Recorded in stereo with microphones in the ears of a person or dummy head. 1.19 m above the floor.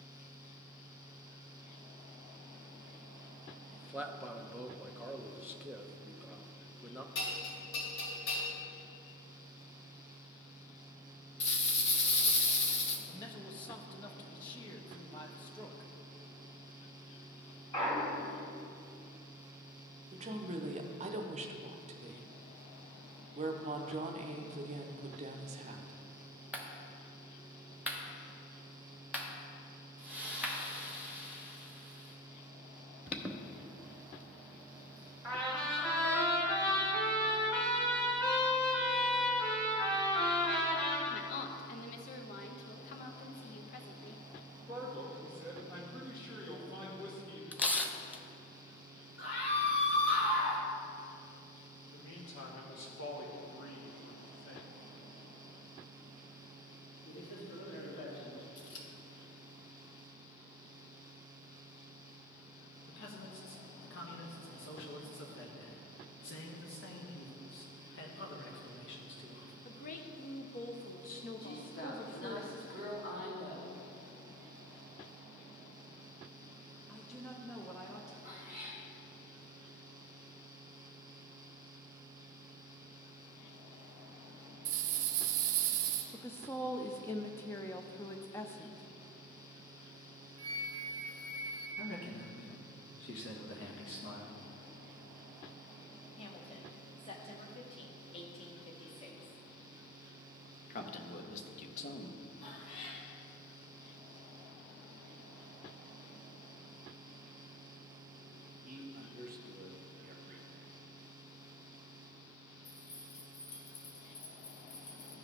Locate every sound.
3.7 s a man speaking: 5° left (ahead or behind), 0.5 m
7.2 s a bell: 80° left, 3 m
11.4 s a rattle: 50° left (ahead or behind), 1.0 m
13.1 s a man speaking: 35° left (ahead or behind), 1.0 m
17.7 s a clunk: 40° left (ahead or behind), 2.5 m
20.1 s a woman speaking: 35° right (ahead or behind), 0.6 m
26.5 s a clap: 5° left (ahead or behind), 1.0 m
30.0 s a splash: 10° left (ahead or behind), 2 m
33.1 s an alarm: 5° left (ahead or behind), 0.7 m
35.2 s a trumpet: 5° right (ahead or behind), 1.5 m
41.1 s a woman speaking: 60° left (ahead or behind), 0.8 m
44.7 s a man speaking: 25° left (ahead or behind), 1.8 m
47.5 s tearing paper: 10° left (ahead or behind), 0.7 m
49.2 s a scream: 70° left (ahead or behind), 2 m
51.8 s a man speaking: 80° left, 1.5 m
57.0 s a man speaking: 60° left (ahead or behind), 2.5 m
58.5 s scissors: 40° left (ahead or behind), 2 m
62.9 s a man speaking: 65° left (ahead or behind), 1.5 m
69.7 s a woman speaking: 35° left (ahead or behind), 0.7 m
71.4 s a woman speaking: 65° left (ahead or behind), 2.5 m
76.9 s a woman speaking: 15° left (ahead or behind), 0.8 m
78.2 s a cat meowing: 45° left (ahead or behind), 2 m
84.7 s a rattle: 40° right (ahead or behind), 0.9 m
86.1 s a woman speaking: 10° left (ahead or behind), 0.6 m
90.4 s a flute: 25° right (ahead or behind), 2.5 m
91.8 s a man speaking: 65° left (ahead or behind), 1.5 m
96.2 s a woman speaking: 25° left (ahead or behind), 1.2 m
100.7 s a man speaking: 60° left (ahead or behind), 0.9 m
102.4 s a cat meowing: 50° left (ahead or behind), 2.0 m
108.6 s a man speaking: 45° right (ahead or behind), 0.8 m
112.7 s keys jangling: 75° left (ahead or behind), 1.2 m